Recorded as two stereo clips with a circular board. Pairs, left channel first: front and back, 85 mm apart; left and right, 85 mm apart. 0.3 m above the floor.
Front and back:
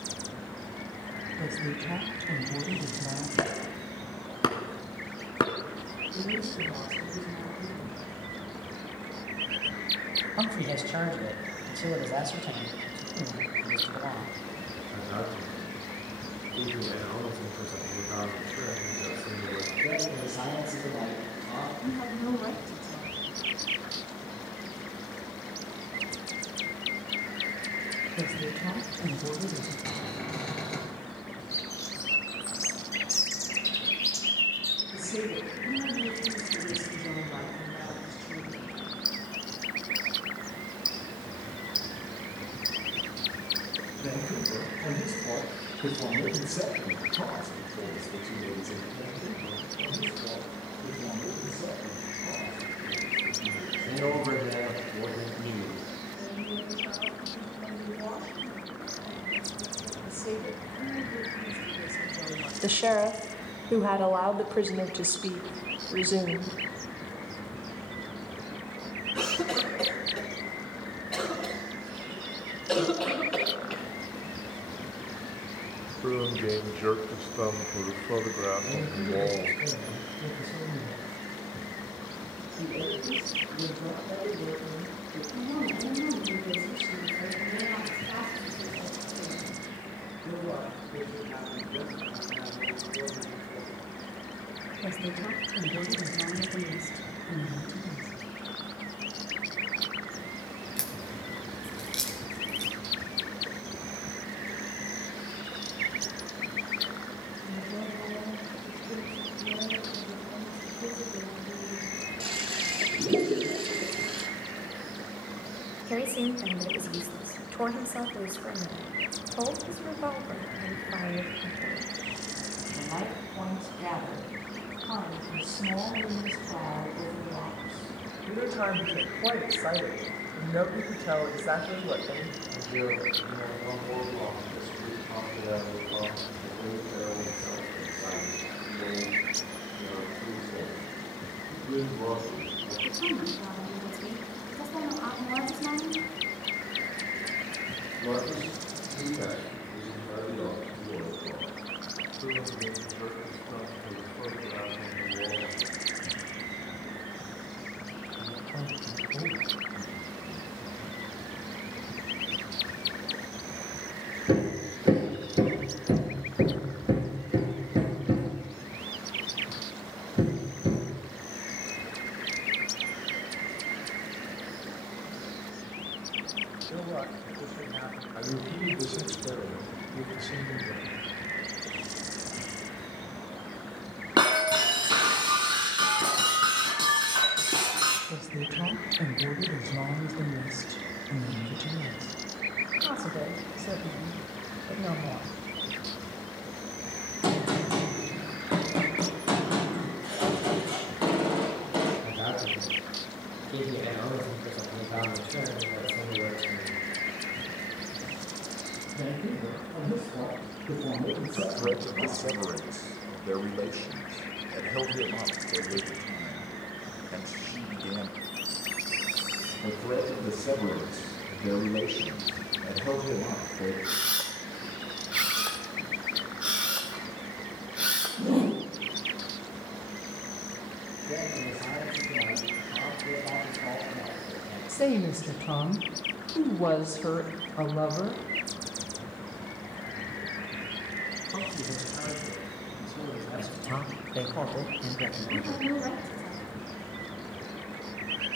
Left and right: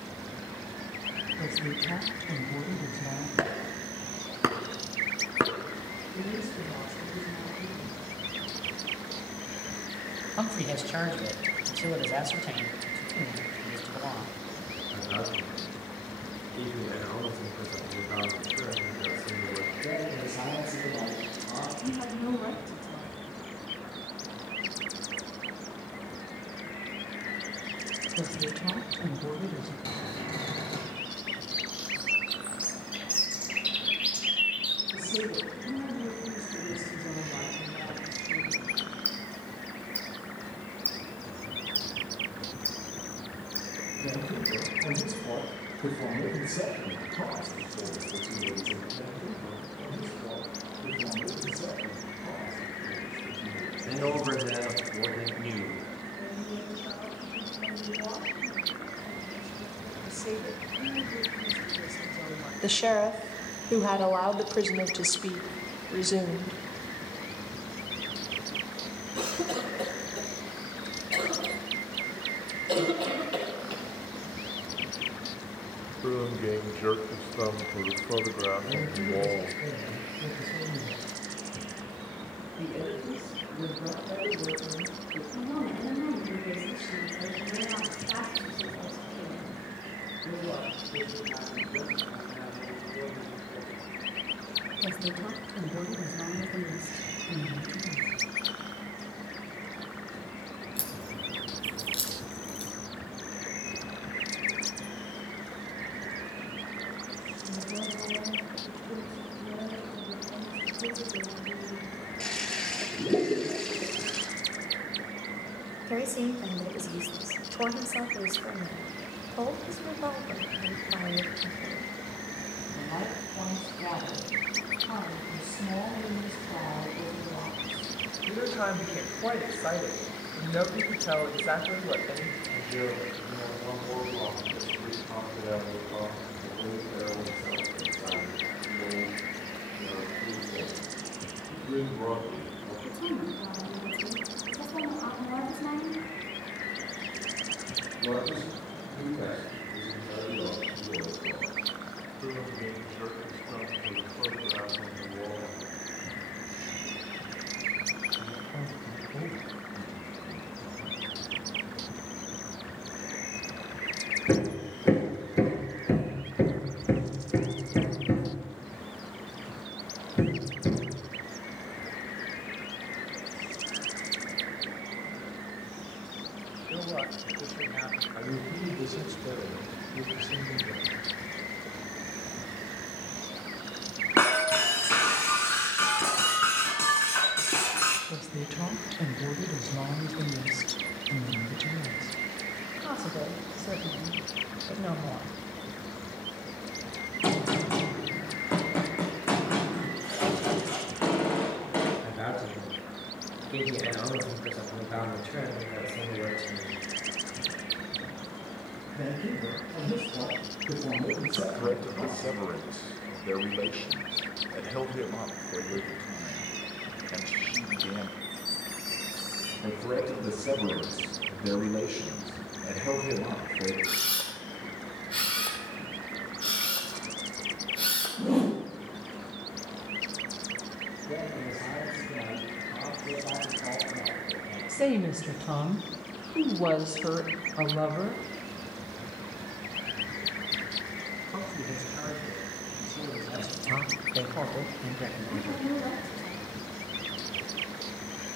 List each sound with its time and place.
1.4 s a woman speaking: 135° left, 1.7 m
3.4 s chopping: 35° right, 1.4 m
6.1 s a woman speaking: 140° left, 8 m
10.4 s a man speaking: straight behind, 1.5 m
14.9 s a man speaking: 140° left, 2.5 m
19.8 s a man speaking: 100° left, 6 m
21.8 s a woman speaking: 45° left, 2.5 m
28.2 s a woman speaking: 155° right, 1.5 m
29.9 s a cupboard door: 80° left, 4.5 m
31.5 s a bird: 25° right, 0.9 m
34.9 s a woman speaking: 90° left, 5 m
39.0 s ticking: 160° left, 1.9 m
44.0 s a man speaking: 90° left, 6.5 m
48.9 s a man speaking: 175° right, 8.5 m
53.9 s a man speaking: 175° right, 3.5 m
56.2 s a woman speaking: 130° left, 6 m
60.0 s a woman speaking: 5° left, 1.0 m
62.6 s a woman speaking: 175° left, 0.9 m
69.2 s a cough: 80° right, 3 m
76.0 s a man speaking: 115° left, 1.0 m
78.7 s a man speaking: 115° right, 4 m
82.6 s a woman speaking: 160° right, 6 m
85.3 s a woman speaking: 170° left, 8.5 m
90.2 s a man speaking: 140° left, 6.5 m
94.8 s a woman speaking: 35° right, 1.5 m
100.8 s a crack: 85° left, 1.7 m
107.4 s a woman speaking: 135° right, 4.5 m
112.2 s a toilet flushing: 170° left, 1.2 m
115.9 s a woman speaking: 120° right, 1.3 m
122.8 s a woman speaking: 105° left, 2.5 m
128.3 s a woman speaking: 155° left, 1.7 m
132.5 s a man speaking: 170° left, 9.5 m
136.4 s a man speaking: 125° left, 5.5 m
141.5 s a man speaking: 175° left, 8.5 m
142.8 s a woman speaking: 90° left, 3 m
148.0 s a man speaking: 75° left, 8 m
152.2 s a man speaking: 15° right, 2.5 m
158.2 s a man speaking: 75° left, 1.5 m
164.3 s hammering: 150° left, 3 m
176.7 s a man speaking: 170° right, 1.3 m
178.2 s a man speaking: 85° right, 1.6 m
184.2 s breaking glass: 150° left, 1.7 m
188.1 s a woman speaking: 175° left, 1.2 m
192.8 s a woman speaking: 165° right, 1.0 m
197.2 s a gunshot: 150° left, 5 m
202.0 s a man speaking: 170° left, 3.5 m
208.9 s a man speaking: 175° left, 4 m
211.4 s a man speaking: 155° left, 1.0 m
218.2 s a chime: 120° left, 8 m
219.6 s a man speaking: 35° right, 2 m
223.8 s a camera shutter: 105° left, 2 m
228.2 s a whoosh: 175° left, 3.5 m
231.1 s a man speaking: 120° left, 2.5 m
234.7 s a woman speaking: 25° right, 0.9 m
241.3 s a man speaking: 35° right, 2.5 m
243.4 s a man speaking: 40° right, 1.3 m
245.3 s a woman speaking: 80° left, 5.5 m